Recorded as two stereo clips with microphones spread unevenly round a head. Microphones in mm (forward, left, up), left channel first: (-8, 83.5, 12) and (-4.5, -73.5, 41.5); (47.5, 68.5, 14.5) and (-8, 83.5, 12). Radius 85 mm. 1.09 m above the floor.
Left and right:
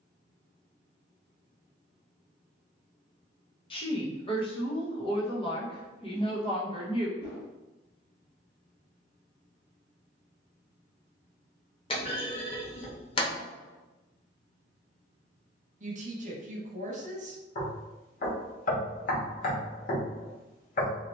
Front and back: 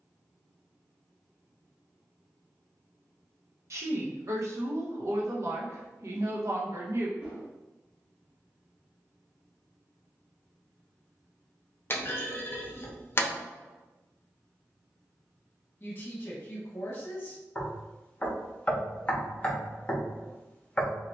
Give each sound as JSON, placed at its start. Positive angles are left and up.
{"t": 3.7, "sound": "a woman speaking", "azimuth_deg": 140, "distance_m": 1.0}
{"t": 7.2, "sound": "a whoosh", "azimuth_deg": 105, "distance_m": 1.9}
{"t": 11.9, "sound": "a clunk", "azimuth_deg": 30, "distance_m": 0.8}
{"t": 15.8, "sound": "a woman speaking", "azimuth_deg": -55, "distance_m": 0.9}
{"t": 17.6, "sound": "knocking", "azimuth_deg": 50, "distance_m": 1.2}